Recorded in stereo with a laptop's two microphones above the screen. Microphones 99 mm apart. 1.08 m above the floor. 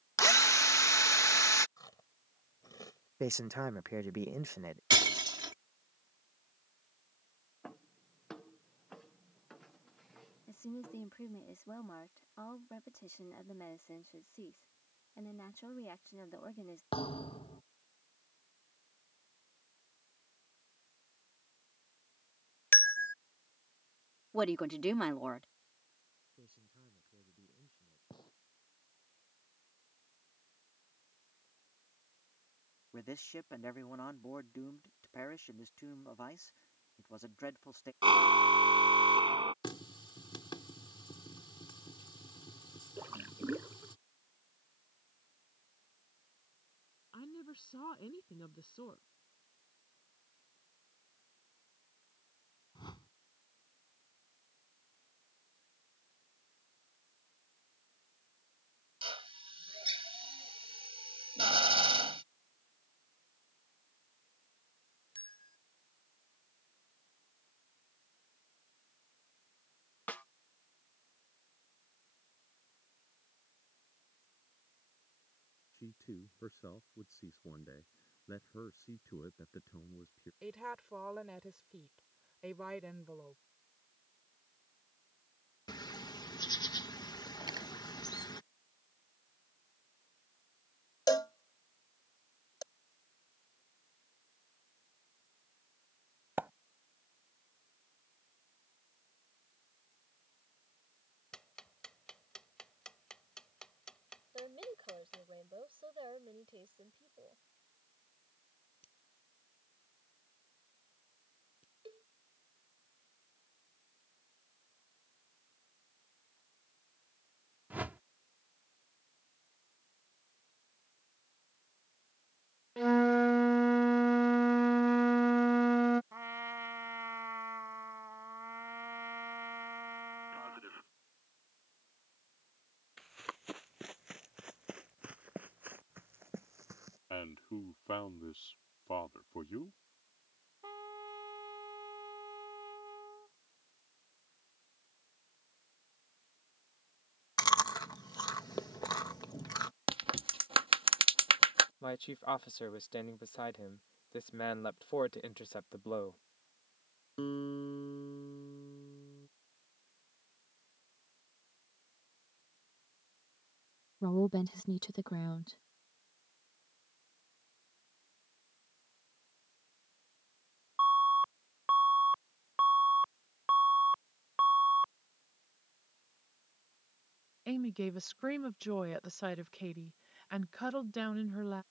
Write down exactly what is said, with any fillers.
Space and time appear to be infinite. As soon as the improvement is well marked, all repetition of the medicine should cease, and the natural reaction of the organism What are you going to do, my lord? Space and time appear to be infinite. Were this ship and everyone on board doomed to perish in this tomb of ice? It was a dreadful state. I never saw anything of the sort. She, too, herself would cease one day. Let her see to it that the tone was pure. It had fallen at his feet, a white envelope. There are many colors in the rainbow, so there are many tastes in people. And who found this father for you? My chief officer was standing beside him. This man leapt forward to intercept the blow. Raoul bent his knee to the ground. Amy gave a scream of joy at the sight of Katie and cuddled down in her lap.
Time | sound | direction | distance
0.2 | a drill | 30° left (ahead or behind) | ?
1.8 | chewing | 40° left (ahead or behind) | ?
3.2 | a man speaking | 30° right (ahead or behind) | ?
4.9 | breaking glass | 50° right (ahead or behind) | ?
7.6 | footsteps | 10° left (ahead or behind) | ?
10.5 | a woman speaking | 25° left (ahead or behind) | ?
16.9 | a thud | 75° left (ahead or behind) | ?
22.7 | a bell | 20° left (ahead or behind) | ?
24.3 | a woman speaking | 5° left (ahead or behind) | ?
26.4 | a man speaking | 70° right (ahead or behind) | ?
28.1 | a gunshot | 50° left (ahead or behind) | ?
32.9 | a man speaking | 30° left (ahead or behind) | ?
38.0 | a car horn | 60° right (ahead or behind) | ?
39.6 | a running tap | 55° left (ahead or behind) | ?
43.0 | a splash | 25° right (ahead or behind) | ?
47.1 | a woman speaking | 55° left (ahead or behind) | ?
52.8 | a whoosh | 50° left (ahead or behind) | ?
59.0 | a drill | 70° right (ahead or behind) | ?
65.2 | a bell | 55° left (ahead or behind) | ?
70.1 | a snare drum | 20° left (ahead or behind) | ?
75.7 | a man speaking | 30° left (ahead or behind) | ?
80.4 | a woman speaking | 5° right (ahead or behind) | ?
85.7 | a bird | 45° left (ahead or behind) | ?
87.4 | cutlery clinking | 45° right (ahead or behind) | ?
91.1 | a cowbell | 40° left (ahead or behind) | ?
96.4 | a splash | 20° right (ahead or behind) | ?
101.3 | ticking | 5° left (ahead or behind) | ?
104.3 | a woman speaking | 65° right (ahead or behind) | ?
108.8 | a finger snap | 90° left | ?
111.8 | a cowbell | 65° right (ahead or behind) | ?
117.7 | a whoosh | 15° right (ahead or behind) | ?
122.8 | a flute | 5° left (ahead or behind) | ?
126.1 | a trumpet | 30° right (ahead or behind) | ?
130.3 | a man speaking | 25° right (ahead or behind) | ?
133.0 | running footsteps | centre (ahead or behind) | ?
137.1 | a man speaking | 65° left (ahead or behind) | ?
140.6 | a trumpet | 40° right (ahead or behind) | ?
147.4 | chewing | 45° left (ahead or behind) | ?
149.9 | a crack | 65° right (ahead or behind) | ?
151.8 | a man speaking | 55° left (ahead or behind) | ?
157.2 | a guitar | 70° left (ahead or behind) | ?
164.0 | a woman speaking | 45° left (ahead or behind) | ?
170.8 | an alarm | 15° right (ahead or behind) | ?
177.5 | a woman speaking | 5° right (ahead or behind) | ?